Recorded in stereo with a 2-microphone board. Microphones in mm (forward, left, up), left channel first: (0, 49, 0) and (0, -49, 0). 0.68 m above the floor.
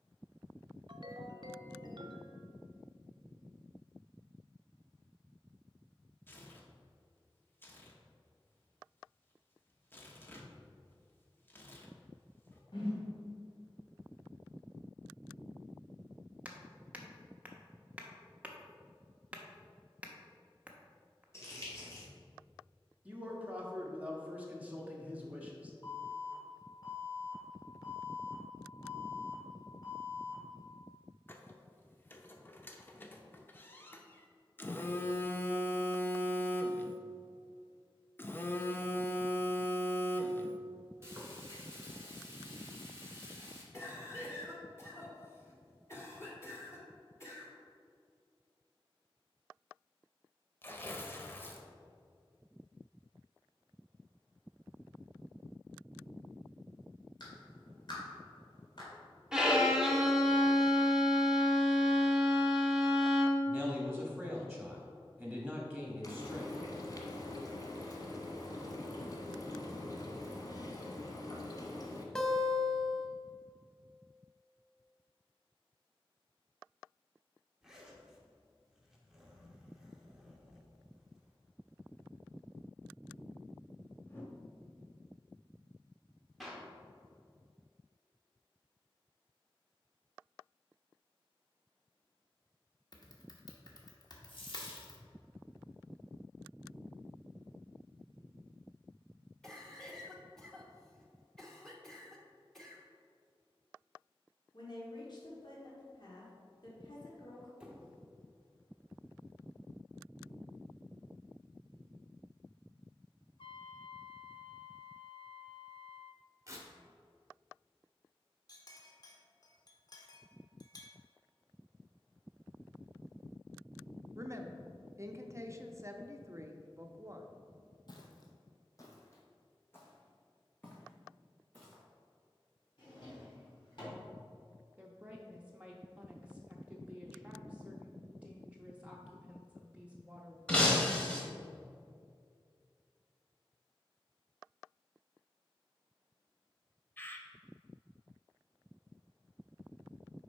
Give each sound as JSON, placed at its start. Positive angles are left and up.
{"t": 0.9, "sound": "a ringtone", "side_deg": -55, "distance_m": 0.6}
{"t": 6.3, "sound": "tearing paper", "side_deg": 20, "distance_m": 0.9}
{"t": 12.7, "sound": "a whoosh", "side_deg": 60, "distance_m": 1.7}
{"t": 16.4, "sound": "hammering", "side_deg": -15, "distance_m": 0.8}
{"t": 21.3, "sound": "crumpling", "side_deg": 35, "distance_m": 2.0}
{"t": 23.1, "sound": "a man speaking", "side_deg": -15, "distance_m": 1.3}
{"t": 25.8, "sound": "an alarm", "side_deg": 45, "distance_m": 1.8}
{"t": 31.3, "sound": "a squeak", "side_deg": 20, "distance_m": 0.7}
{"t": 34.6, "sound": "a phone buzzing", "side_deg": 20, "distance_m": 0.5}
{"t": 41.0, "sound": "frying", "side_deg": -25, "distance_m": 1.5}
{"t": 43.7, "sound": "a cough", "side_deg": 30, "distance_m": 1.9}
{"t": 50.6, "sound": "tearing paper", "side_deg": 25, "distance_m": 0.8}
{"t": 57.2, "sound": "a clap", "side_deg": 50, "distance_m": 2.0}
{"t": 59.3, "sound": "a violin", "side_deg": -5, "distance_m": 1.0}
{"t": 63.5, "sound": "a man speaking", "side_deg": 0, "distance_m": 1.2}
{"t": 66.0, "sound": "frying", "side_deg": 40, "distance_m": 1.1}
{"t": 72.2, "sound": "a guitar", "side_deg": 5, "distance_m": 0.7}
{"t": 77.6, "sound": "a zipper", "side_deg": -5, "distance_m": 1.1}
{"t": 84.1, "sound": "a whoosh", "side_deg": 20, "distance_m": 1.3}
{"t": 86.4, "sound": "a clap", "side_deg": 0, "distance_m": 1.2}
{"t": 92.9, "sound": "typing on a keyboard", "side_deg": 45, "distance_m": 1.0}
{"t": 94.3, "sound": "a dropped coin", "side_deg": 60, "distance_m": 1.7}
{"t": 99.4, "sound": "a cough", "side_deg": 5, "distance_m": 1.1}
{"t": 104.5, "sound": "a woman speaking", "side_deg": 50, "distance_m": 1.5}
{"t": 107.6, "sound": "a squeak", "side_deg": -10, "distance_m": 1.1}
{"t": 113.4, "sound": "a trumpet", "side_deg": 60, "distance_m": 0.6}
{"t": 116.5, "sound": "tearing paper", "side_deg": -30, "distance_m": 1.1}
{"t": 118.5, "sound": "a clink", "side_deg": 45, "distance_m": 0.9}
{"t": 124.2, "sound": "a woman speaking", "side_deg": -30, "distance_m": 0.6}
{"t": 127.9, "sound": "footsteps", "side_deg": 50, "distance_m": 1.1}
{"t": 132.8, "sound": "a drawer", "side_deg": 55, "distance_m": 2.5}
{"t": 134.8, "sound": "a woman speaking", "side_deg": -15, "distance_m": 0.6}
{"t": 140.5, "sound": "breaking glass", "side_deg": 15, "distance_m": 1.5}
{"t": 147.0, "sound": "a bird", "side_deg": 25, "distance_m": 0.6}